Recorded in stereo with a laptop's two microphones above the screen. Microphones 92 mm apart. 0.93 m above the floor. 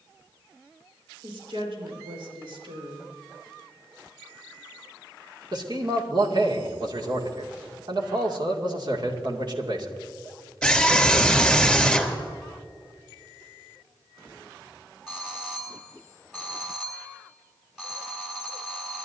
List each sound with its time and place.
1.2 s a woman speaking: 75° right (ahead or behind), 4.5 m
5.5 s a man speaking: 55° right (ahead or behind), 2.5 m
10.6 s a scream: 5° left (ahead or behind), 3.5 m
15.1 s a doorbell: 5° right (ahead or behind), 4.5 m